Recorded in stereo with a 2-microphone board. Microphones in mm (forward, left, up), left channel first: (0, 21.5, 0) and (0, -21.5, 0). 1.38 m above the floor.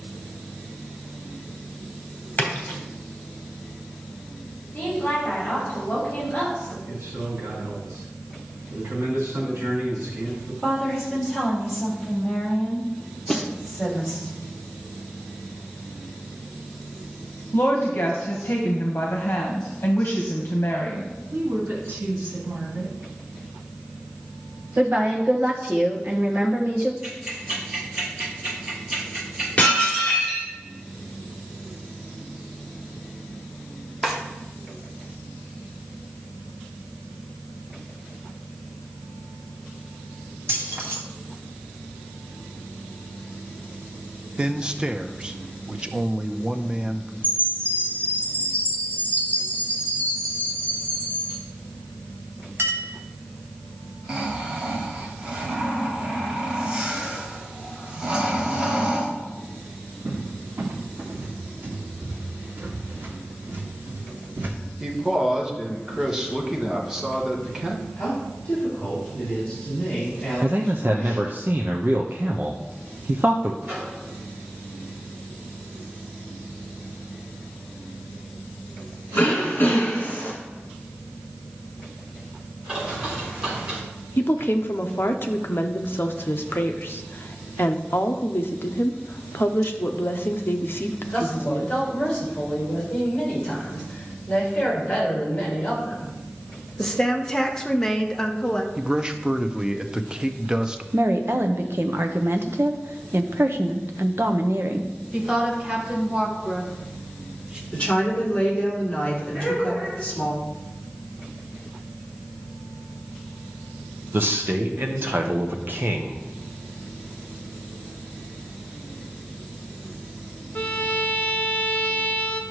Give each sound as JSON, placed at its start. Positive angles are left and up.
{"t": 2.4, "sound": "a splash", "side_deg": 40, "distance_m": 2.5}
{"t": 4.7, "sound": "a woman speaking", "side_deg": 30, "distance_m": 4.5}
{"t": 6.9, "sound": "a man speaking", "side_deg": -70, "distance_m": 4.5}
{"t": 10.6, "sound": "a woman speaking", "side_deg": 5, "distance_m": 4.0}
{"t": 13.3, "sound": "a snare drum", "side_deg": 5, "distance_m": 0.9}
{"t": 17.5, "sound": "a woman speaking", "side_deg": 65, "distance_m": 1.3}
{"t": 21.3, "sound": "a woman speaking", "side_deg": -75, "distance_m": 1.9}
{"t": 24.8, "sound": "a woman speaking", "side_deg": -55, "distance_m": 1.7}
{"t": 27.0, "sound": "ticking", "side_deg": -15, "distance_m": 4.5}
{"t": 29.6, "sound": "dishes clattering", "side_deg": 35, "distance_m": 3.0}
{"t": 34.0, "sound": "a drawer", "side_deg": -5, "distance_m": 1.6}
{"t": 40.5, "sound": "keys jangling", "side_deg": -80, "distance_m": 1.4}
{"t": 44.4, "sound": "a man speaking", "side_deg": -25, "distance_m": 0.6}
{"t": 47.2, "sound": "a chime", "side_deg": 35, "distance_m": 1.7}
{"t": 52.6, "sound": "a clink", "side_deg": -80, "distance_m": 1.0}
{"t": 54.1, "sound": "snoring", "side_deg": -25, "distance_m": 1.5}
{"t": 60.0, "sound": "a cupboard door", "side_deg": -70, "distance_m": 1.8}
{"t": 64.8, "sound": "a man speaking", "side_deg": -10, "distance_m": 1.5}
{"t": 68.0, "sound": "a man speaking", "side_deg": 25, "distance_m": 2.5}
{"t": 70.4, "sound": "a man speaking", "side_deg": -55, "distance_m": 0.6}
{"t": 73.6, "sound": "a microwave", "side_deg": -45, "distance_m": 4.0}
{"t": 79.2, "sound": "throat clearing", "side_deg": 50, "distance_m": 2.5}
{"t": 82.7, "sound": "a bird", "side_deg": -15, "distance_m": 3.5}
{"t": 84.2, "sound": "a woman speaking", "side_deg": 60, "distance_m": 0.8}
{"t": 91.1, "sound": "a man speaking", "side_deg": 25, "distance_m": 5.0}
{"t": 96.8, "sound": "a woman speaking", "side_deg": 15, "distance_m": 0.9}
{"t": 98.8, "sound": "a man speaking", "side_deg": -20, "distance_m": 0.6}
{"t": 100.9, "sound": "a woman speaking", "side_deg": -70, "distance_m": 0.7}
{"t": 105.1, "sound": "a woman speaking", "side_deg": -20, "distance_m": 1.7}
{"t": 107.7, "sound": "a woman speaking", "side_deg": 30, "distance_m": 3.0}
{"t": 109.3, "sound": "laughter", "side_deg": -35, "distance_m": 2.0}
{"t": 114.1, "sound": "a man speaking", "side_deg": -55, "distance_m": 1.0}
{"t": 120.5, "sound": "a violin", "side_deg": 35, "distance_m": 0.5}